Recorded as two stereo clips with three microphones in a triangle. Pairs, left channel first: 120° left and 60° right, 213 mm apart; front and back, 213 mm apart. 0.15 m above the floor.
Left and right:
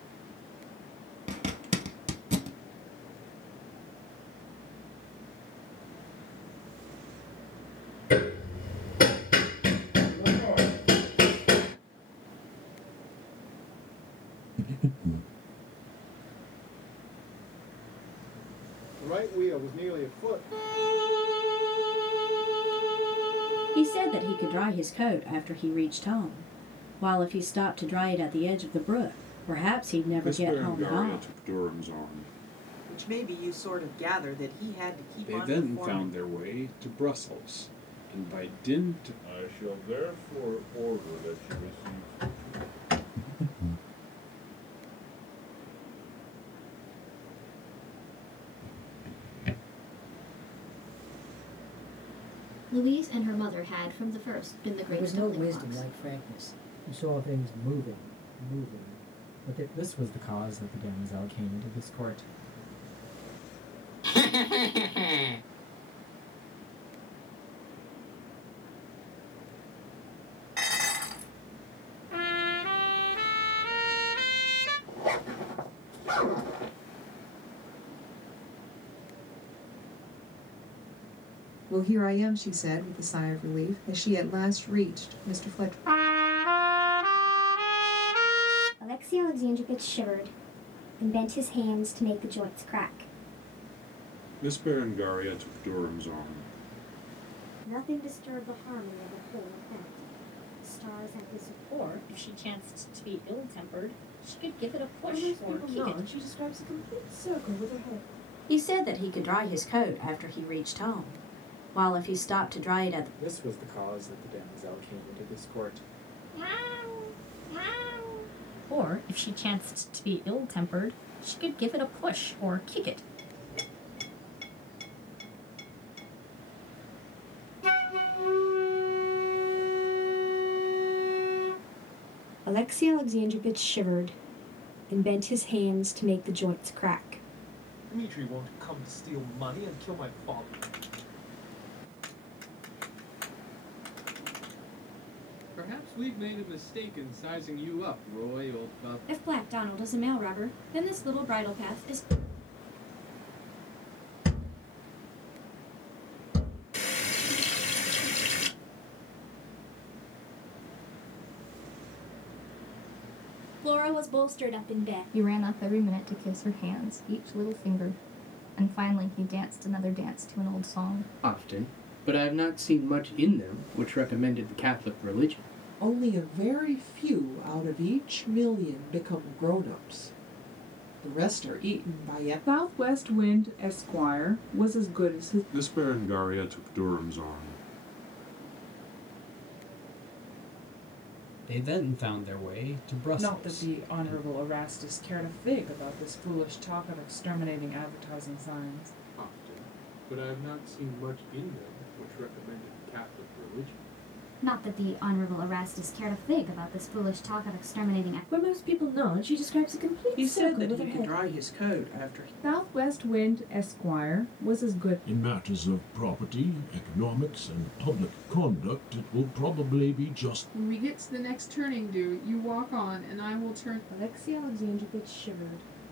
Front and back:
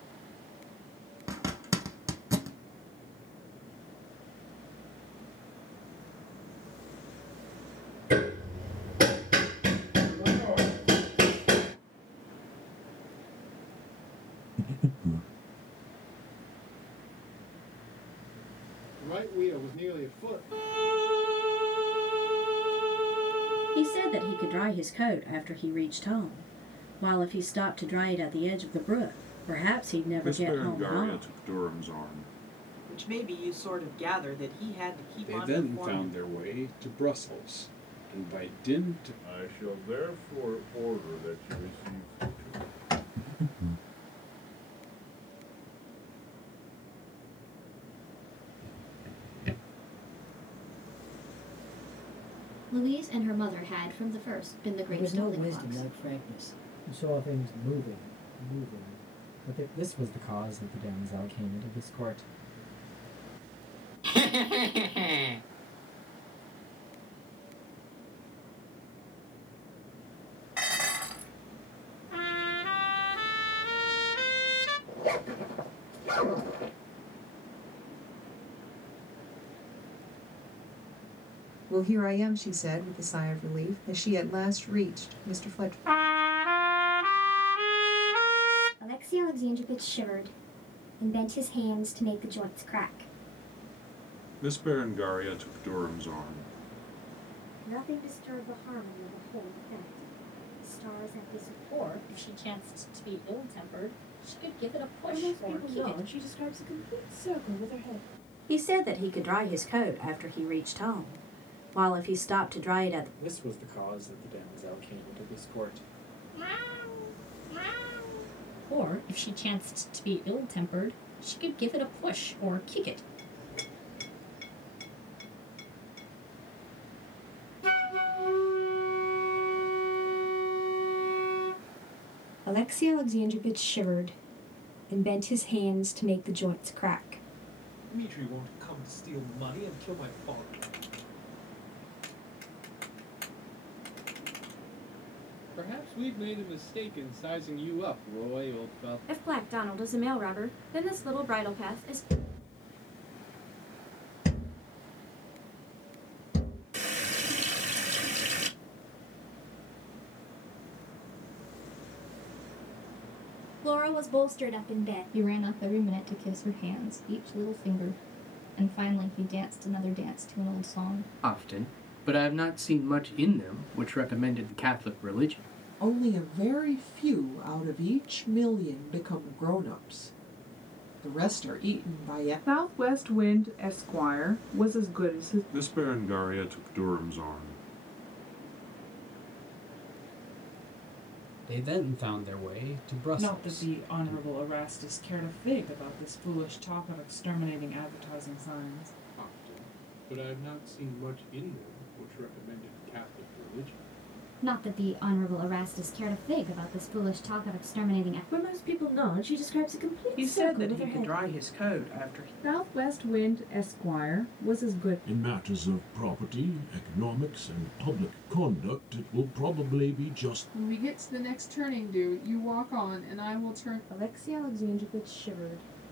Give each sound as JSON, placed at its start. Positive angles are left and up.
{"t": 1.3, "sound": "a zipper", "azimuth_deg": -105, "distance_m": 0.8}
{"t": 8.1, "sound": "hammering", "azimuth_deg": 150, "distance_m": 0.9}
{"t": 14.6, "sound": "breathing", "azimuth_deg": -100, "distance_m": 0.6}
{"t": 19.0, "sound": "a man speaking", "azimuth_deg": -45, "distance_m": 3.5}
{"t": 20.5, "sound": "a violin", "azimuth_deg": -100, "distance_m": 2.0}
{"t": 23.8, "sound": "a woman speaking", "azimuth_deg": 0, "distance_m": 2.5}
{"t": 30.2, "sound": "a man speaking", "azimuth_deg": -80, "distance_m": 1.7}
{"t": 32.9, "sound": "a man speaking", "azimuth_deg": -110, "distance_m": 1.6}
{"t": 35.3, "sound": "a man speaking", "azimuth_deg": -30, "distance_m": 2.5}
{"t": 39.2, "sound": "a man speaking", "azimuth_deg": -105, "distance_m": 2.0}
{"t": 41.5, "sound": "running footsteps", "azimuth_deg": -45, "distance_m": 2.5}
{"t": 43.2, "sound": "breathing", "azimuth_deg": -170, "distance_m": 0.8}
{"t": 48.6, "sound": "a drawer", "azimuth_deg": 150, "distance_m": 1.1}
{"t": 52.7, "sound": "a woman speaking", "azimuth_deg": -120, "distance_m": 2.5}
{"t": 54.9, "sound": "a man speaking", "azimuth_deg": -50, "distance_m": 2.5}
{"t": 56.9, "sound": "a man speaking", "azimuth_deg": -60, "distance_m": 3.0}
{"t": 59.7, "sound": "a man speaking", "azimuth_deg": 175, "distance_m": 1.3}
{"t": 64.0, "sound": "laughter", "azimuth_deg": 160, "distance_m": 1.1}
{"t": 70.6, "sound": "dishes clattering", "azimuth_deg": -100, "distance_m": 2.5}
{"t": 72.1, "sound": "a trumpet", "azimuth_deg": -15, "distance_m": 1.0}
{"t": 74.9, "sound": "a zipper", "azimuth_deg": -40, "distance_m": 3.5}
{"t": 81.7, "sound": "a woman speaking", "azimuth_deg": -115, "distance_m": 1.7}
{"t": 85.9, "sound": "a trumpet", "azimuth_deg": -110, "distance_m": 1.0}
{"t": 88.8, "sound": "a woman speaking", "azimuth_deg": -5, "distance_m": 3.0}
{"t": 94.4, "sound": "a man speaking", "azimuth_deg": -85, "distance_m": 1.6}
{"t": 97.7, "sound": "a woman speaking", "azimuth_deg": 0, "distance_m": 3.0}
{"t": 101.7, "sound": "a woman speaking", "azimuth_deg": -10, "distance_m": 2.5}
{"t": 105.1, "sound": "a woman speaking", "azimuth_deg": 0, "distance_m": 1.6}
{"t": 108.5, "sound": "a woman speaking", "azimuth_deg": 135, "distance_m": 1.2}
{"t": 113.2, "sound": "a man speaking", "azimuth_deg": -45, "distance_m": 3.5}
{"t": 116.3, "sound": "a cat meowing", "azimuth_deg": 10, "distance_m": 2.0}
{"t": 118.7, "sound": "a woman speaking", "azimuth_deg": 20, "distance_m": 1.3}
{"t": 123.2, "sound": "a clink", "azimuth_deg": 0, "distance_m": 1.7}
{"t": 127.6, "sound": "a flute", "azimuth_deg": -45, "distance_m": 1.9}
{"t": 132.5, "sound": "a woman speaking", "azimuth_deg": -30, "distance_m": 1.2}
{"t": 137.9, "sound": "a man speaking", "azimuth_deg": -45, "distance_m": 3.5}
{"t": 140.5, "sound": "tapping", "azimuth_deg": -40, "distance_m": 3.5}
{"t": 145.6, "sound": "a man speaking", "azimuth_deg": -60, "distance_m": 2.5}
{"t": 149.1, "sound": "a woman speaking", "azimuth_deg": -100, "distance_m": 1.6}
{"t": 152.1, "sound": "a thud", "azimuth_deg": -55, "distance_m": 3.0}
{"t": 156.7, "sound": "a running tap", "azimuth_deg": 155, "distance_m": 1.0}
{"t": 163.6, "sound": "a woman speaking", "azimuth_deg": -35, "distance_m": 1.8}
{"t": 165.1, "sound": "a woman speaking", "azimuth_deg": 15, "distance_m": 1.7}
{"t": 171.2, "sound": "a man speaking", "azimuth_deg": -90, "distance_m": 1.6}
{"t": 175.8, "sound": "a woman speaking", "azimuth_deg": -55, "distance_m": 1.6}
{"t": 182.5, "sound": "a woman speaking", "azimuth_deg": -100, "distance_m": 1.4}
{"t": 185.5, "sound": "a man speaking", "azimuth_deg": -110, "distance_m": 1.2}
{"t": 191.5, "sound": "a man speaking", "azimuth_deg": 140, "distance_m": 1.3}
{"t": 193.2, "sound": "a woman speaking", "azimuth_deg": -45, "distance_m": 2.0}
{"t": 199.2, "sound": "a man speaking", "azimuth_deg": -45, "distance_m": 3.5}
{"t": 204.4, "sound": "a woman speaking", "azimuth_deg": -130, "distance_m": 2.0}
{"t": 208.3, "sound": "a woman speaking", "azimuth_deg": 5, "distance_m": 2.5}
{"t": 210.2, "sound": "a woman speaking", "azimuth_deg": -100, "distance_m": 1.7}
{"t": 212.4, "sound": "a woman speaking", "azimuth_deg": 0, "distance_m": 2.5}
{"t": 215.1, "sound": "a man speaking", "azimuth_deg": 145, "distance_m": 1.8}
{"t": 220.5, "sound": "a woman speaking", "azimuth_deg": -75, "distance_m": 3.0}
{"t": 223.9, "sound": "a woman speaking", "azimuth_deg": -70, "distance_m": 1.4}